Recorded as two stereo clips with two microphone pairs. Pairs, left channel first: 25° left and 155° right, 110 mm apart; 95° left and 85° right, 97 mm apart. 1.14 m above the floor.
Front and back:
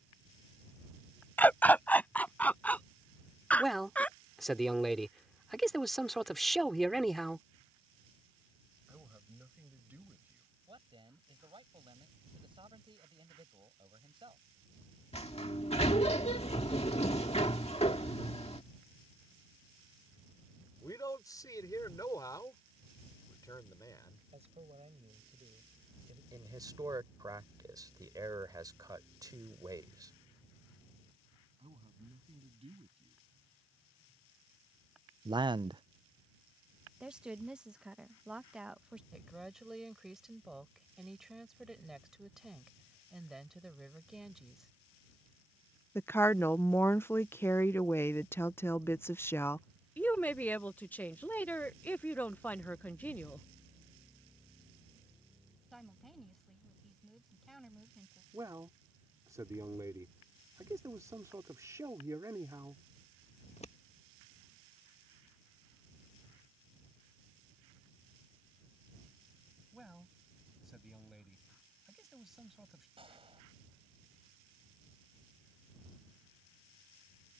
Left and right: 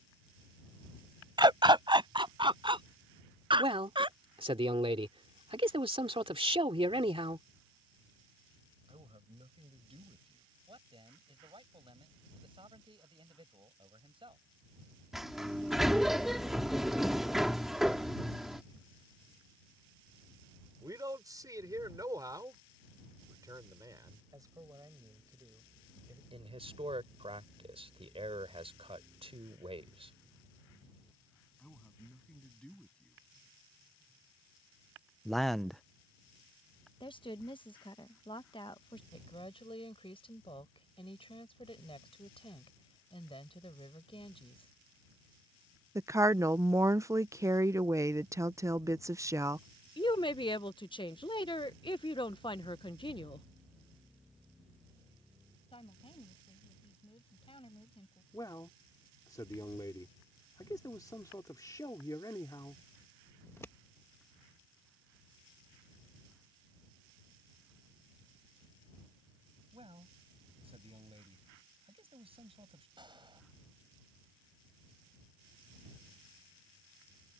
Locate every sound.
1.4 s a dog barking: 50° right; by 4.2 s 55° right
3.6 s a man speaking: 65° right
8.9 s a man speaking: 80° right
10.7 s a man speaking: 115° right
15.1 s a sliding door: straight ahead
20.8 s a man speaking: 35° right
24.3 s a man speaking: 140° right
26.3 s a man speaking: 100° right
31.6 s a man speaking: 175° left
35.2 s a man speaking: 175° right
37.0 s a woman speaking: 120° left
39.1 s a woman speaking: 115° left
46.0 s a woman speaking: 40° right
50.0 s a woman speaking: 95° left
55.7 s a woman speaking: 110° left
58.3 s a man speaking: 145° left
63.4 s scissors: 30° left
69.7 s a man speaking: 70° right
73.0 s a gunshot: 120° right